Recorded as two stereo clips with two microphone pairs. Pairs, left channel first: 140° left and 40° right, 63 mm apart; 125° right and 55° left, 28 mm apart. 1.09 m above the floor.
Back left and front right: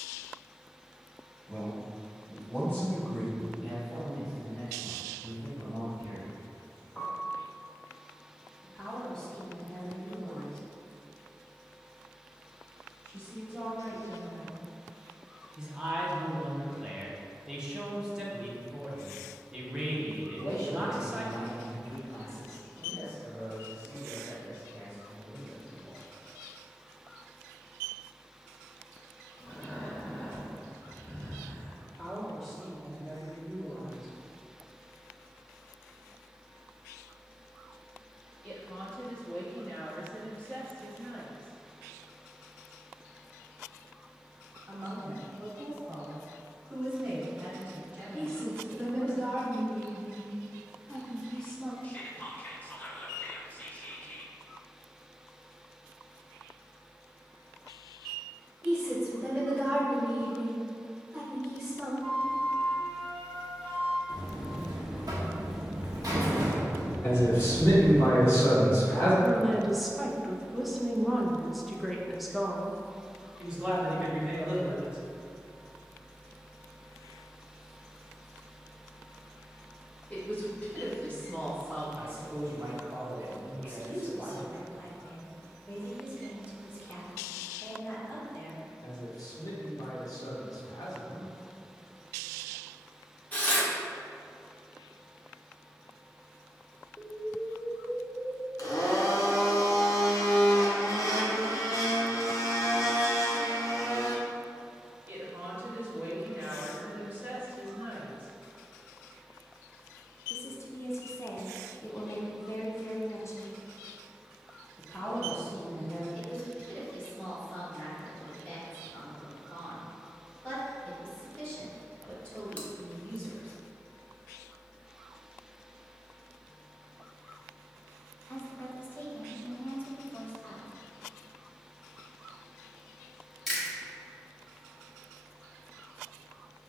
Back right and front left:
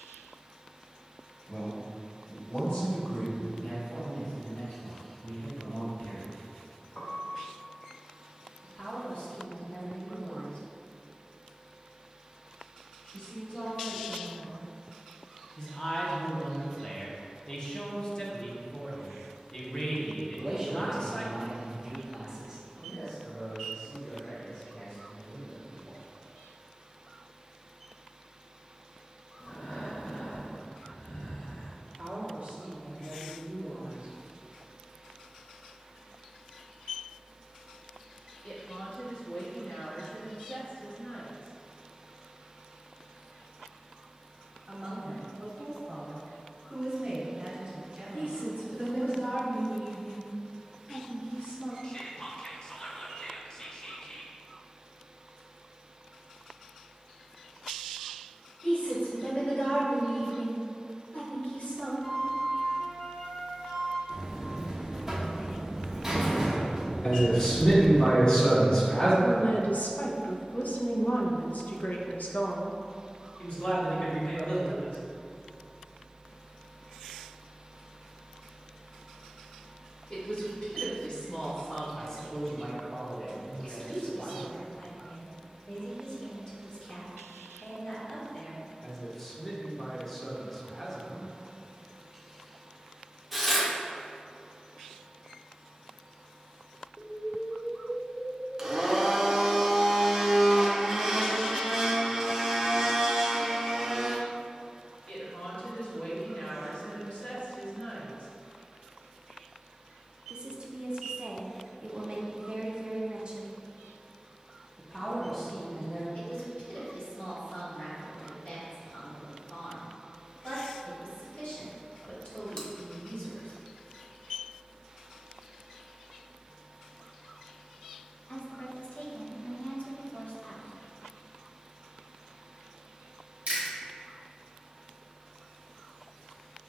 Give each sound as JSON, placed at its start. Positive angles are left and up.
{"t": 1.5, "sound": "a man speaking", "azimuth_deg": -155, "distance_m": 2.0}
{"t": 3.6, "sound": "a man speaking", "azimuth_deg": -125, "distance_m": 1.7}
{"t": 7.0, "sound": "a piano", "azimuth_deg": -140, "distance_m": 0.9}
{"t": 8.6, "sound": "a woman speaking", "azimuth_deg": -140, "distance_m": 1.0}
{"t": 13.0, "sound": "a woman speaking", "azimuth_deg": -165, "distance_m": 1.9}
{"t": 15.6, "sound": "a man speaking", "azimuth_deg": -100, "distance_m": 0.7}
{"t": 20.4, "sound": "a man speaking", "azimuth_deg": 125, "distance_m": 0.5}
{"t": 22.8, "sound": "a man speaking", "azimuth_deg": 180, "distance_m": 1.9}
{"t": 29.4, "sound": "breathing", "azimuth_deg": -145, "distance_m": 0.8}
{"t": 31.8, "sound": "a woman speaking", "azimuth_deg": 50, "distance_m": 1.1}
{"t": 38.4, "sound": "a woman speaking", "azimuth_deg": -150, "distance_m": 1.6}
{"t": 44.7, "sound": "a woman speaking", "azimuth_deg": 20, "distance_m": 1.3}
{"t": 48.1, "sound": "a woman speaking", "azimuth_deg": -145, "distance_m": 1.4}
{"t": 51.8, "sound": "whispering", "azimuth_deg": -165, "distance_m": 0.6}
{"t": 58.6, "sound": "a woman speaking", "azimuth_deg": -120, "distance_m": 1.2}
{"t": 62.0, "sound": "a flute", "azimuth_deg": 175, "distance_m": 1.6}
{"t": 64.1, "sound": "a buzzer", "azimuth_deg": -20, "distance_m": 1.1}
{"t": 67.0, "sound": "a man speaking", "azimuth_deg": -170, "distance_m": 1.7}
{"t": 69.2, "sound": "a woman speaking", "azimuth_deg": -125, "distance_m": 0.5}
{"t": 73.4, "sound": "a man speaking", "azimuth_deg": -115, "distance_m": 1.4}
{"t": 80.1, "sound": "a woman speaking", "azimuth_deg": -155, "distance_m": 1.5}
{"t": 82.0, "sound": "a man speaking", "azimuth_deg": -60, "distance_m": 0.9}
{"t": 83.6, "sound": "a woman speaking", "azimuth_deg": -170, "distance_m": 1.2}
{"t": 88.8, "sound": "a man speaking", "azimuth_deg": 155, "distance_m": 0.9}
{"t": 93.3, "sound": "tearing paper", "azimuth_deg": 150, "distance_m": 0.7}
{"t": 97.0, "sound": "an explosion", "azimuth_deg": 110, "distance_m": 0.6}
{"t": 98.6, "sound": "a blender", "azimuth_deg": 125, "distance_m": 0.5}
{"t": 105.1, "sound": "a woman speaking", "azimuth_deg": -95, "distance_m": 1.1}
{"t": 110.3, "sound": "a woman speaking", "azimuth_deg": 100, "distance_m": 0.6}
{"t": 114.8, "sound": "a woman speaking", "azimuth_deg": 165, "distance_m": 0.7}
{"t": 116.1, "sound": "a woman speaking", "azimuth_deg": -150, "distance_m": 1.7}
{"t": 122.6, "sound": "chewing", "azimuth_deg": -155, "distance_m": 0.6}
{"t": 128.3, "sound": "a woman speaking", "azimuth_deg": -160, "distance_m": 0.7}
{"t": 133.5, "sound": "chewing", "azimuth_deg": 45, "distance_m": 1.4}